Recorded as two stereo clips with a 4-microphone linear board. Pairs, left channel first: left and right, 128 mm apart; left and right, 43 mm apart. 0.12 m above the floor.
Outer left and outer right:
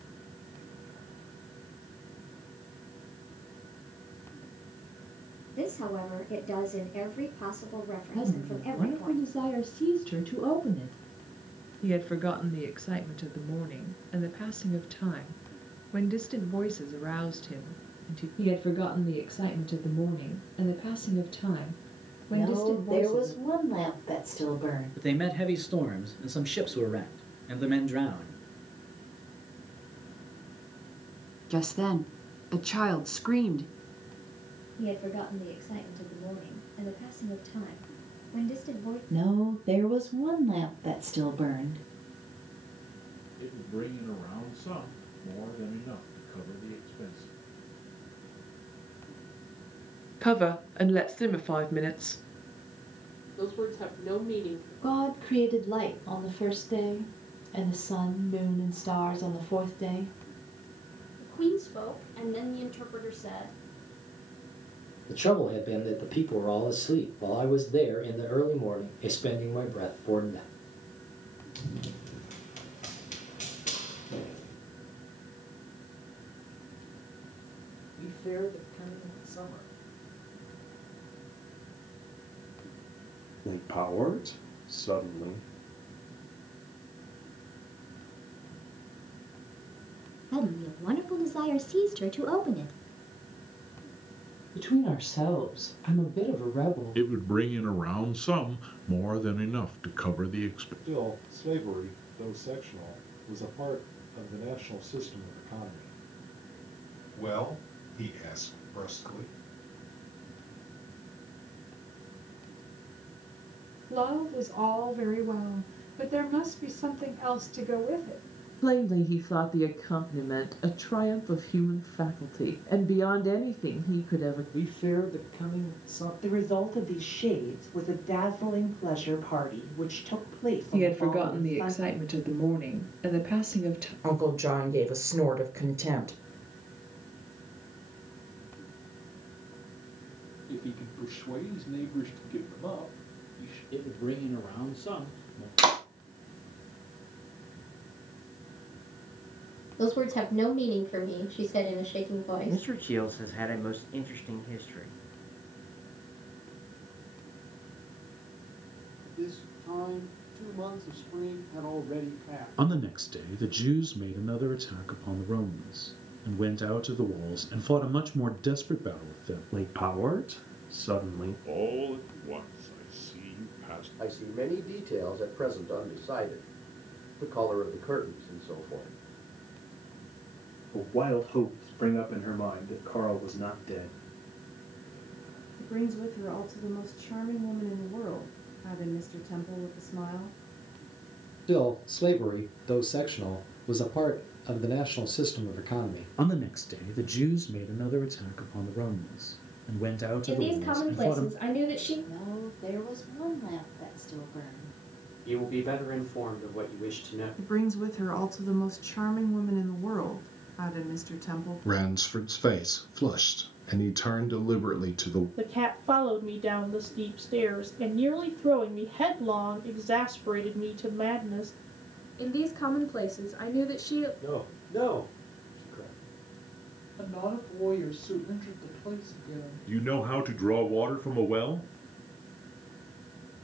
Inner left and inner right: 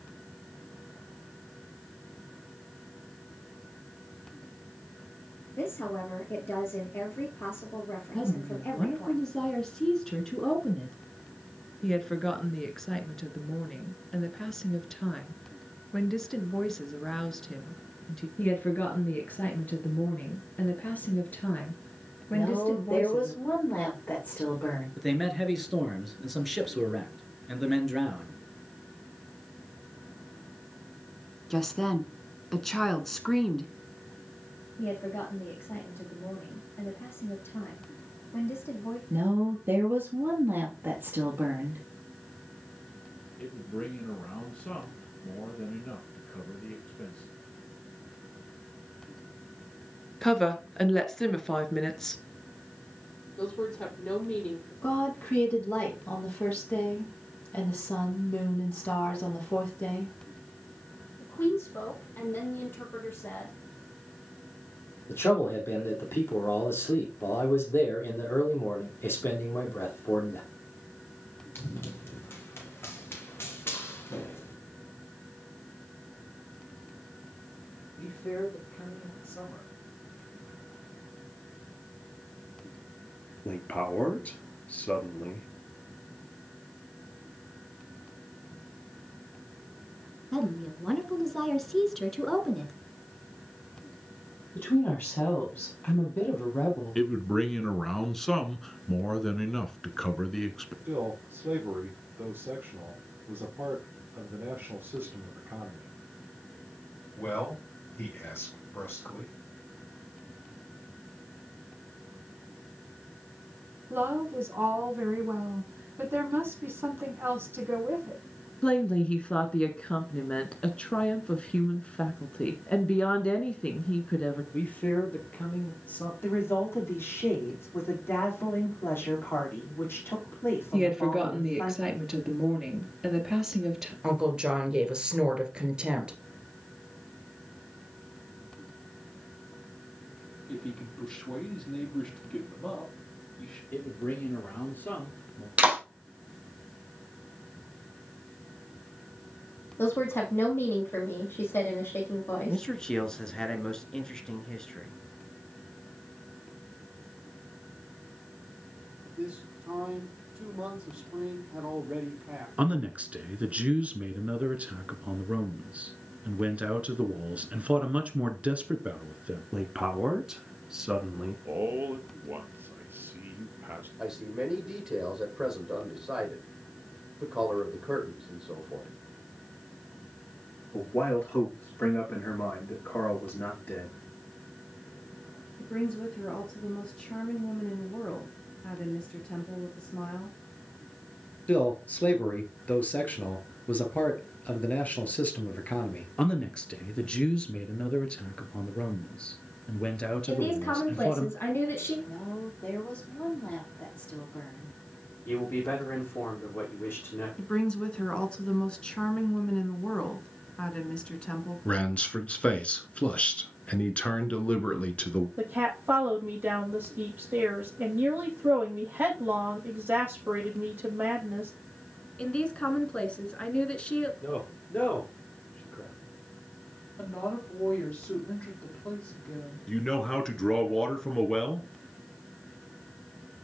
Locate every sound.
5.6 s a woman speaking: 70° left (ahead or behind), 7.5 m
8.1 s a woman speaking: 10° left (ahead or behind), 1.5 m
11.8 s a woman speaking: 10° left (ahead or behind), 1.4 m
18.4 s a woman speaking: 40° left (ahead or behind), 2 m
22.3 s a woman speaking: 45° left (ahead or behind), 7.5 m
25.0 s a man speaking: centre (ahead or behind), 2.5 m
31.5 s a woman speaking: 5° left (ahead or behind), 1.1 m
34.8 s a woman speaking: 70° left (ahead or behind), 4 m
39.1 s a woman speaking: 60° right (ahead or behind), 2 m
43.4 s a man speaking: 30° left (ahead or behind), 3 m
50.2 s a woman speaking: 10° left (ahead or behind), 1.4 m
53.4 s a woman speaking: 35° left (ahead or behind), 5 m
54.8 s a woman speaking: 45° left (ahead or behind), 5 m
61.2 s a woman speaking: 60° left (ahead or behind), 4.5 m
65.1 s a man speaking: 70° left (ahead or behind), 4 m
71.5 s running footsteps: 70° left (ahead or behind), 6.5 m
78.0 s a man speaking: 45° left (ahead or behind), 5 m
83.5 s a man speaking: 35° left (ahead or behind), 2.5 m
90.3 s a woman speaking: 5° left (ahead or behind), 1.9 m
94.5 s a woman speaking: 50° left (ahead or behind), 4 m
97.0 s a man speaking: 5° left (ahead or behind), 1.2 m
100.8 s a man speaking: 60° right (ahead or behind), 4.5 m
107.2 s a man speaking: 60° left (ahead or behind), 7.5 m
113.9 s a woman speaking: 65° right (ahead or behind), 5 m
118.6 s a woman speaking: 25° left (ahead or behind), 1.1 m
124.5 s a man speaking: 40° left (ahead or behind), 2.5 m
126.2 s a woman speaking: 70° left (ahead or behind), 4.5 m
130.7 s a woman speaking: 5° right (ahead or behind), 2 m
134.0 s a woman speaking: 25° right (ahead or behind), 2 m
140.5 s a man speaking: 30° left (ahead or behind), 3.5 m
143.7 s a man speaking: 45° left (ahead or behind), 2.5 m
145.6 s a clap: 35° right (ahead or behind), 3.5 m
149.8 s a woman speaking: 70° left (ahead or behind), 4.5 m
152.5 s a man speaking: 15° left (ahead or behind), 1.3 m
159.1 s a man speaking: 35° right (ahead or behind), 5.5 m
162.6 s a man speaking: 35° right (ahead or behind), 1.6 m
169.5 s a man speaking: 15° right (ahead or behind), 1.3 m
171.4 s a man speaking: 60° right (ahead or behind), 2.5 m
174.0 s a man speaking: 20° right (ahead or behind), 4.5 m
180.7 s a man speaking: 55° left (ahead or behind), 7 m
185.6 s a woman speaking: 25° left (ahead or behind), 2 m
191.5 s a man speaking: 40° left (ahead or behind), 1.9 m
196.2 s a man speaking: 25° left (ahead or behind), 1.8 m
200.3 s a woman speaking: 70° left (ahead or behind), 4.5 m
202.1 s a woman speaking: 35° left (ahead or behind), 4.5 m
205.2 s a man speaking: 60° left (ahead or behind), 6 m
207.4 s a woman speaking: 25° left (ahead or behind), 1.4 m
211.7 s a man speaking: 30° left (ahead or behind), 1.3 m
215.4 s a woman speaking: 55° right (ahead or behind), 5 m
222.2 s a woman speaking: 25° left (ahead or behind), 1.4 m
224.2 s a man speaking: 35° left (ahead or behind), 2.5 m
227.0 s a woman speaking: 40° left (ahead or behind), 5.5 m
229.7 s a man speaking: 15° left (ahead or behind), 1.8 m